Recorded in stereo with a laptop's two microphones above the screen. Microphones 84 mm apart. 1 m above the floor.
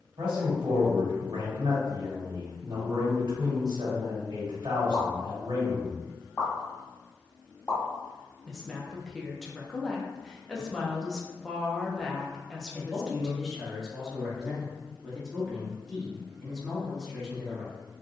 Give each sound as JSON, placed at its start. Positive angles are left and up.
{"t": 0.2, "sound": "a man speaking", "side_deg": -70, "distance_m": 1.5}
{"t": 4.9, "sound": "a pop", "side_deg": 30, "distance_m": 1.1}
{"t": 8.5, "sound": "a woman speaking", "side_deg": 5, "distance_m": 0.7}
{"t": 12.7, "sound": "a man speaking", "side_deg": 0, "distance_m": 1.4}